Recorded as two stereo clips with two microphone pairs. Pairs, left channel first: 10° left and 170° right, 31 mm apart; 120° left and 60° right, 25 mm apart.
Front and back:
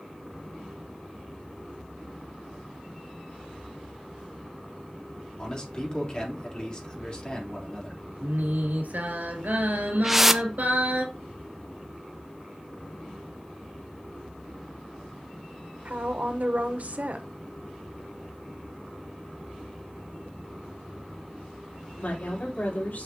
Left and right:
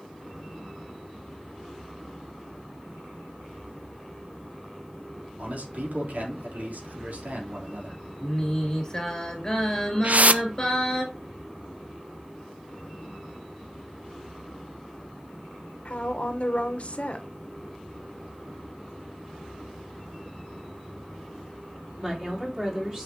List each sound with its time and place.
5.4 s a man speaking: 45° right, 3 m
8.2 s singing: 175° right, 3 m
10.0 s a whoosh: 85° right, 0.5 m
15.8 s a woman speaking: 155° left, 1.0 m
22.0 s a woman speaking: 5° left, 5 m